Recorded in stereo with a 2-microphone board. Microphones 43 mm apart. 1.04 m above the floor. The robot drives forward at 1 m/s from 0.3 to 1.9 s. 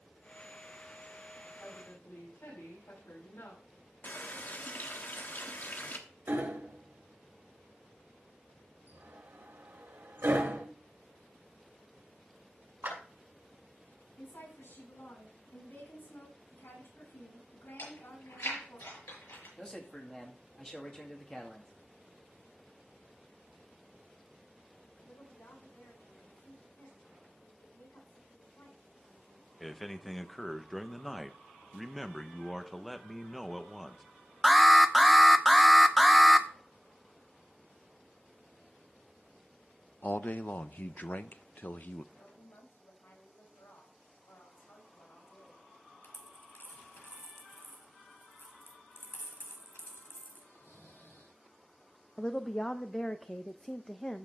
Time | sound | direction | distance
1.6 | a woman speaking | 80° left | 6.5 m
4.0 | a running tap | 50° left (ahead or behind) | 1.1 m
6.3 | hammering | 50° right (ahead or behind) | 1.3 m
12.8 | a clap | 50° right (ahead or behind) | 5 m
14.2 | a woman speaking | 55° left (ahead or behind) | 6.5 m
17.8 | chewing | 85° left | 6.5 m
19.6 | a man speaking | 20° left (ahead or behind) | 2.0 m
25.0 | a woman speaking | 65° left (ahead or behind) | 8 m
29.6 | a man speaking | 5° left (ahead or behind) | 0.8 m
34.4 | an alarm | centre (ahead or behind) | 0.7 m
40.0 | a man speaking | 40° left (ahead or behind) | 0.5 m
42.1 | a woman speaking | 80° left | 5 m
46.0 | a dropped coin | 60° left (ahead or behind) | 1.6 m
50.5 | snoring | 80° left | 4 m
52.2 | a woman speaking | 20° left (ahead or behind) | 0.6 m